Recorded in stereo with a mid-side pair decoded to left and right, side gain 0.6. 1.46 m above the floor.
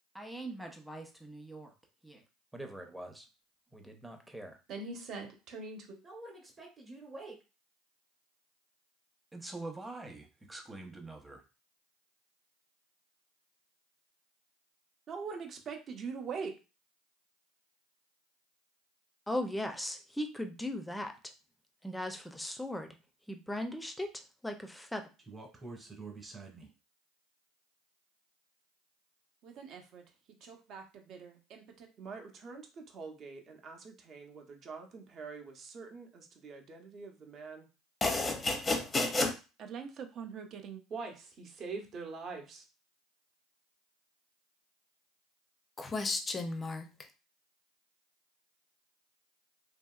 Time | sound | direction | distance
0.1 | a woman speaking | straight ahead | 0.8 m
2.5 | a man speaking | 5° right | 0.7 m
4.7 | a woman speaking | 55° right | 1.0 m
6.0 | a man speaking | 30° right | 0.9 m
9.3 | a man speaking | 10° right | 0.8 m
15.1 | a man speaking | 40° right | 0.7 m
19.3 | a woman speaking | 10° left | 0.5 m
25.2 | a man speaking | 25° right | 1.3 m
29.4 | a woman speaking | 60° right | 0.8 m
32.0 | a woman speaking | 45° right | 0.7 m
38.0 | chopping | 25° left | 0.6 m
39.6 | a woman speaking | 55° right | 0.5 m
40.9 | a woman speaking | 45° right | 0.9 m
45.8 | a woman speaking | 25° left | 0.5 m